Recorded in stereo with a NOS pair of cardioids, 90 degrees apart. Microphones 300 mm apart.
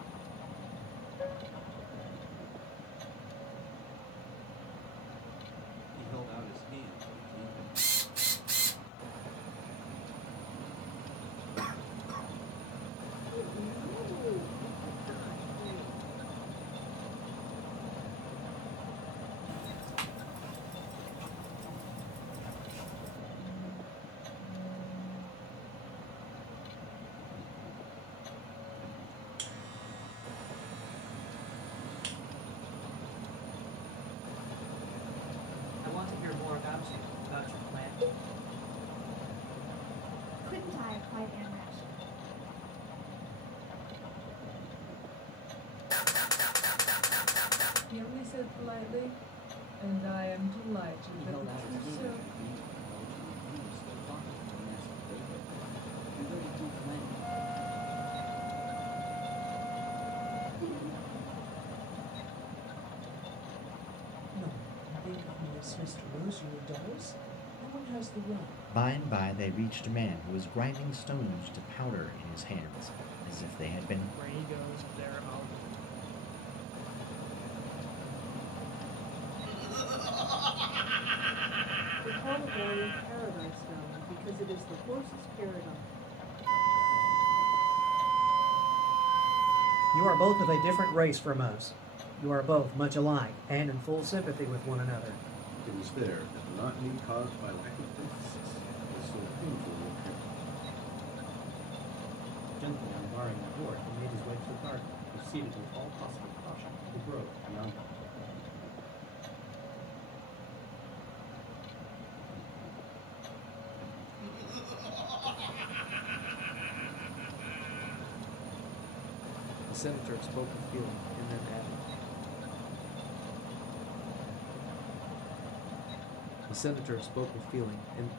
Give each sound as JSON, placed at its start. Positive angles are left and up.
{"t": 1.2, "sound": "a piano", "azimuth_deg": 0, "distance_m": 0.8}
{"t": 6.0, "sound": "a man speaking", "azimuth_deg": -70, "distance_m": 2.0}
{"t": 7.8, "sound": "a drill", "azimuth_deg": -60, "distance_m": 2.0}
{"t": 11.6, "sound": "a cough", "azimuth_deg": -60, "distance_m": 1.1}
{"t": 13.3, "sound": "a woman speaking", "azimuth_deg": 50, "distance_m": 0.7}
{"t": 19.5, "sound": "ticking", "azimuth_deg": -25, "distance_m": 1.8}
{"t": 23.3, "sound": "a phone buzzing", "azimuth_deg": -70, "distance_m": 1.9}
{"t": 29.4, "sound": "a buzzer", "azimuth_deg": -40, "distance_m": 0.7}
{"t": 35.8, "sound": "a man speaking", "azimuth_deg": -65, "distance_m": 1.7}
{"t": 38.0, "sound": "a cowbell", "azimuth_deg": -20, "distance_m": 0.8}
{"t": 40.4, "sound": "a woman speaking", "azimuth_deg": -25, "distance_m": 2.0}
{"t": 45.9, "sound": "a camera shutter", "azimuth_deg": 15, "distance_m": 0.7}
{"t": 47.9, "sound": "a woman speaking", "azimuth_deg": -15, "distance_m": 1.1}
{"t": 51.2, "sound": "a man speaking", "azimuth_deg": -15, "distance_m": 1.1}
{"t": 57.2, "sound": "a flute", "azimuth_deg": 0, "distance_m": 0.6}
{"t": 60.6, "sound": "laughter", "azimuth_deg": -60, "distance_m": 1.7}
{"t": 64.3, "sound": "a woman speaking", "azimuth_deg": -15, "distance_m": 1.1}
{"t": 68.7, "sound": "a man speaking", "azimuth_deg": 30, "distance_m": 0.7}
{"t": 74.2, "sound": "a man speaking", "azimuth_deg": -60, "distance_m": 0.6}
{"t": 79.3, "sound": "laughter", "azimuth_deg": -50, "distance_m": 1.8}
{"t": 82.0, "sound": "a woman speaking", "azimuth_deg": -5, "distance_m": 0.8}
{"t": 86.5, "sound": "a flute", "azimuth_deg": -70, "distance_m": 0.5}
{"t": 89.9, "sound": "a man speaking", "azimuth_deg": -10, "distance_m": 1.0}
{"t": 95.7, "sound": "a man speaking", "azimuth_deg": -35, "distance_m": 1.0}
{"t": 102.6, "sound": "a man speaking", "azimuth_deg": -20, "distance_m": 1.7}
{"t": 114.2, "sound": "laughter", "azimuth_deg": -25, "distance_m": 2.0}
{"t": 119.7, "sound": "a man speaking", "azimuth_deg": 35, "distance_m": 0.5}
{"t": 126.5, "sound": "a man speaking", "azimuth_deg": 40, "distance_m": 0.5}